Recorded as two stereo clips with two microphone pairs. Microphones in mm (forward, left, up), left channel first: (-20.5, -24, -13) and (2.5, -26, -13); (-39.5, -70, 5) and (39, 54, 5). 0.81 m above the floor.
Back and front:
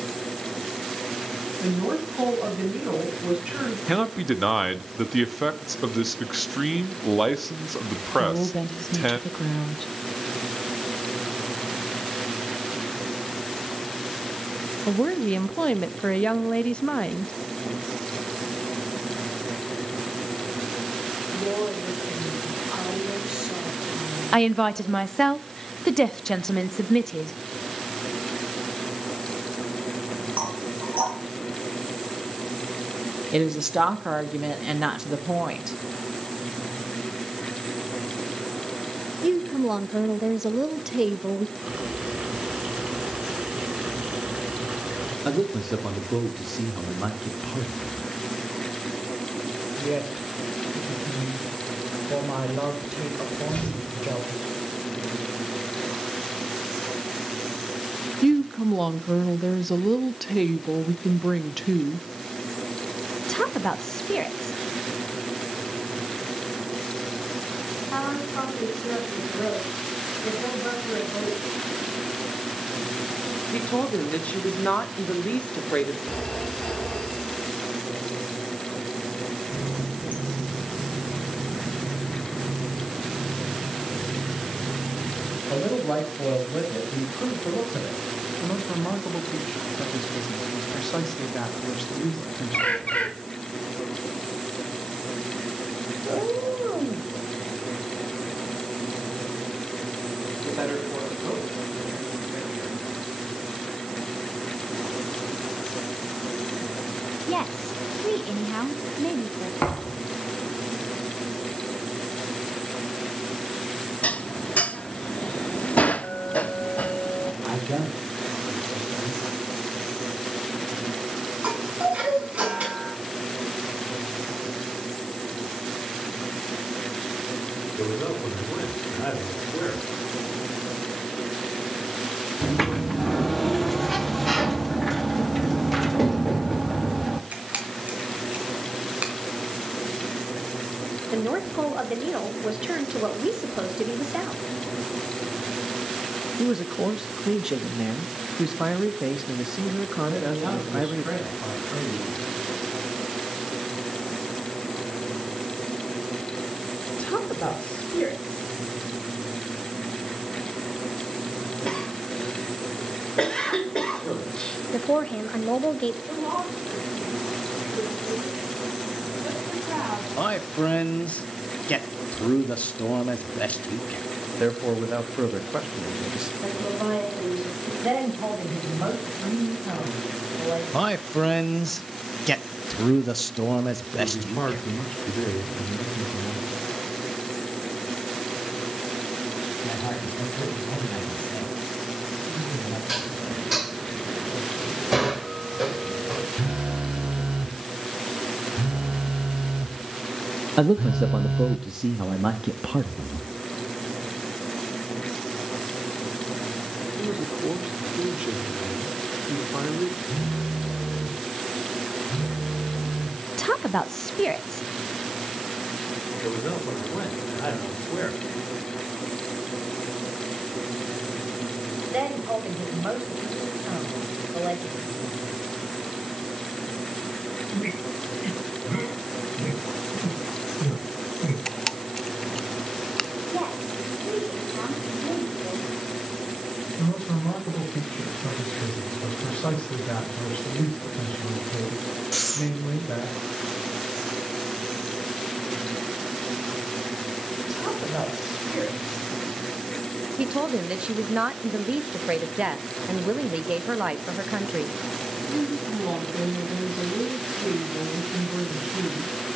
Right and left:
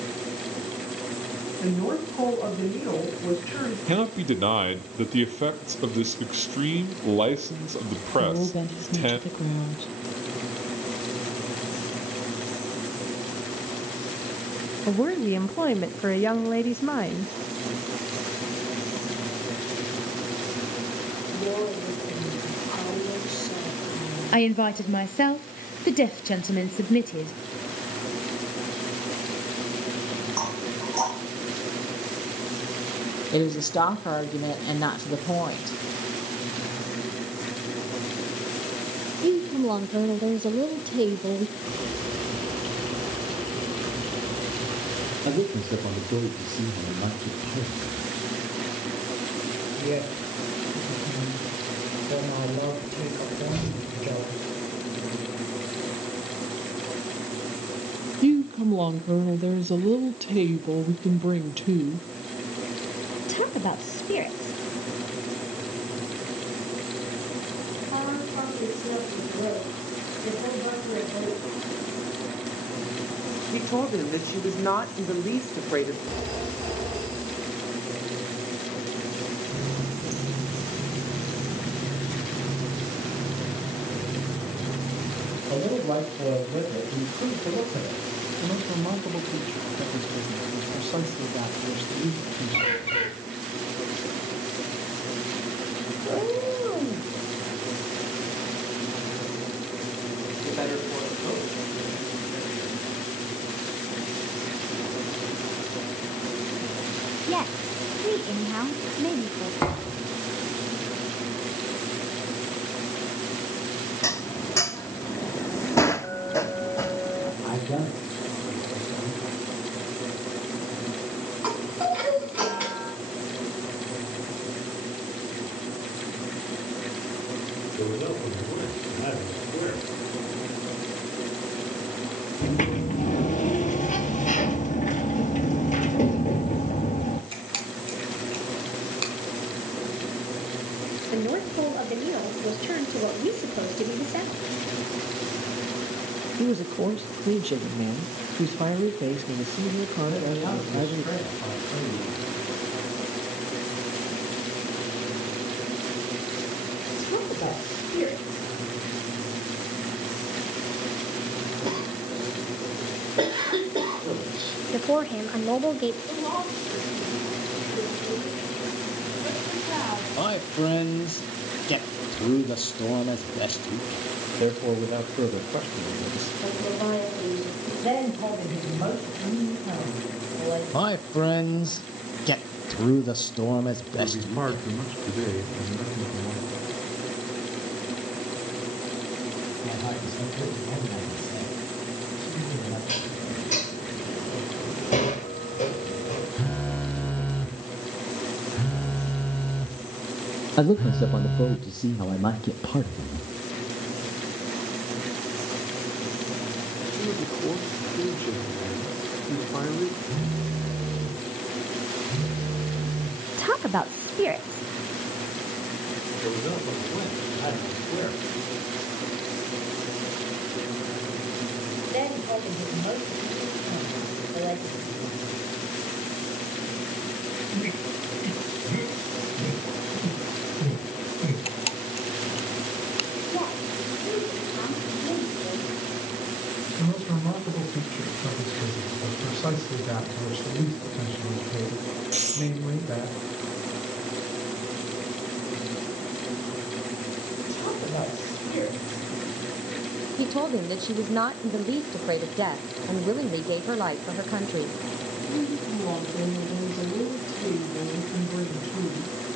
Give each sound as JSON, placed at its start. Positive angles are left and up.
{"t": 1.6, "sound": "a woman speaking", "azimuth_deg": -50, "distance_m": 6.5}
{"t": 3.9, "sound": "a man speaking", "azimuth_deg": 90, "distance_m": 1.1}
{"t": 8.2, "sound": "a woman speaking", "azimuth_deg": -125, "distance_m": 0.9}
{"t": 14.9, "sound": "a woman speaking", "azimuth_deg": 170, "distance_m": 0.8}
{"t": 21.3, "sound": "a woman speaking", "azimuth_deg": -60, "distance_m": 3.5}
{"t": 24.3, "sound": "a woman speaking", "azimuth_deg": -115, "distance_m": 0.8}
{"t": 30.4, "sound": "knocking", "azimuth_deg": -15, "distance_m": 7.5}
{"t": 33.3, "sound": "a woman speaking", "azimuth_deg": -65, "distance_m": 1.2}
{"t": 39.2, "sound": "a woman speaking", "azimuth_deg": 50, "distance_m": 0.7}
{"t": 41.6, "sound": "boiling", "azimuth_deg": 0, "distance_m": 6.0}
{"t": 45.2, "sound": "a man speaking", "azimuth_deg": 80, "distance_m": 1.5}
{"t": 49.8, "sound": "a woman speaking", "azimuth_deg": 60, "distance_m": 4.0}
{"t": 53.5, "sound": "tearing paper", "azimuth_deg": 140, "distance_m": 6.0}
{"t": 58.2, "sound": "a woman speaking", "azimuth_deg": 90, "distance_m": 0.8}
{"t": 63.3, "sound": "a woman speaking", "azimuth_deg": -125, "distance_m": 0.8}
{"t": 67.9, "sound": "a woman speaking", "azimuth_deg": 100, "distance_m": 6.0}
{"t": 73.5, "sound": "a woman speaking", "azimuth_deg": 165, "distance_m": 2.0}
{"t": 76.1, "sound": "a phone ringing", "azimuth_deg": 115, "distance_m": 6.5}
{"t": 79.5, "sound": "a running tap", "azimuth_deg": -10, "distance_m": 8.0}
{"t": 85.5, "sound": "a man speaking", "azimuth_deg": 105, "distance_m": 4.5}
{"t": 88.4, "sound": "a man speaking", "azimuth_deg": 100, "distance_m": 1.8}
{"t": 92.5, "sound": "a bird", "azimuth_deg": -170, "distance_m": 1.9}
{"t": 96.0, "sound": "a cat meowing", "azimuth_deg": -15, "distance_m": 2.0}
{"t": 100.4, "sound": "a woman speaking", "azimuth_deg": -35, "distance_m": 7.5}
{"t": 107.3, "sound": "a woman speaking", "azimuth_deg": 125, "distance_m": 0.8}
{"t": 109.6, "sound": "a thud", "azimuth_deg": 165, "distance_m": 5.0}
{"t": 114.0, "sound": "dishes clattering", "azimuth_deg": 165, "distance_m": 0.7}
{"t": 117.4, "sound": "a man speaking", "azimuth_deg": -55, "distance_m": 7.5}
{"t": 121.4, "sound": "a chime", "azimuth_deg": -20, "distance_m": 8.0}
{"t": 127.8, "sound": "a man speaking", "azimuth_deg": -155, "distance_m": 3.0}
{"t": 132.4, "sound": "a sliding door", "azimuth_deg": -100, "distance_m": 1.2}
{"t": 137.3, "sound": "a camera shutter", "azimuth_deg": 5, "distance_m": 3.5}
{"t": 141.1, "sound": "a woman speaking", "azimuth_deg": 55, "distance_m": 2.0}
{"t": 146.4, "sound": "a man speaking", "azimuth_deg": 55, "distance_m": 1.2}
{"t": 150.1, "sound": "a man speaking", "azimuth_deg": -55, "distance_m": 5.5}
{"t": 157.0, "sound": "a woman speaking", "azimuth_deg": -155, "distance_m": 3.0}
{"t": 161.6, "sound": "a cough", "azimuth_deg": 115, "distance_m": 3.0}
{"t": 164.7, "sound": "a woman speaking", "azimuth_deg": 140, "distance_m": 0.7}
{"t": 166.1, "sound": "a woman speaking", "azimuth_deg": -25, "distance_m": 7.0}
{"t": 170.2, "sound": "a man speaking", "azimuth_deg": -175, "distance_m": 1.2}
{"t": 174.4, "sound": "a man speaking", "azimuth_deg": 40, "distance_m": 1.5}
{"t": 176.4, "sound": "a woman speaking", "azimuth_deg": -65, "distance_m": 6.0}
{"t": 177.8, "sound": "a woman speaking", "azimuth_deg": 0, "distance_m": 5.0}
{"t": 180.7, "sound": "a man speaking", "azimuth_deg": -110, "distance_m": 0.7}
{"t": 184.0, "sound": "a man speaking", "azimuth_deg": 140, "distance_m": 1.6}
{"t": 189.6, "sound": "a man speaking", "azimuth_deg": 180, "distance_m": 4.5}
{"t": 192.9, "sound": "dishes clattering", "azimuth_deg": -85, "distance_m": 2.0}
{"t": 196.4, "sound": "a phone buzzing", "azimuth_deg": -45, "distance_m": 0.6}
{"t": 200.6, "sound": "a man speaking", "azimuth_deg": -65, "distance_m": 0.9}
{"t": 207.0, "sound": "a man speaking", "azimuth_deg": -45, "distance_m": 1.8}
{"t": 210.1, "sound": "a phone buzzing", "azimuth_deg": 45, "distance_m": 2.0}
{"t": 213.4, "sound": "a woman speaking", "azimuth_deg": 130, "distance_m": 0.5}
{"t": 216.2, "sound": "a man speaking", "azimuth_deg": 180, "distance_m": 3.0}
{"t": 221.9, "sound": "a woman speaking", "azimuth_deg": 30, "distance_m": 3.5}
{"t": 227.5, "sound": "a squeak", "azimuth_deg": 85, "distance_m": 4.0}
{"t": 231.4, "sound": "a camera shutter", "azimuth_deg": -120, "distance_m": 0.5}
{"t": 233.3, "sound": "a woman speaking", "azimuth_deg": -55, "distance_m": 4.0}
{"t": 236.8, "sound": "a man speaking", "azimuth_deg": 150, "distance_m": 4.5}
{"t": 242.1, "sound": "breathing", "azimuth_deg": 90, "distance_m": 0.8}
{"t": 247.5, "sound": "a woman speaking", "azimuth_deg": -80, "distance_m": 4.0}
{"t": 250.2, "sound": "a woman speaking", "azimuth_deg": 10, "distance_m": 0.9}
{"t": 255.3, "sound": "a woman speaking", "azimuth_deg": -55, "distance_m": 6.5}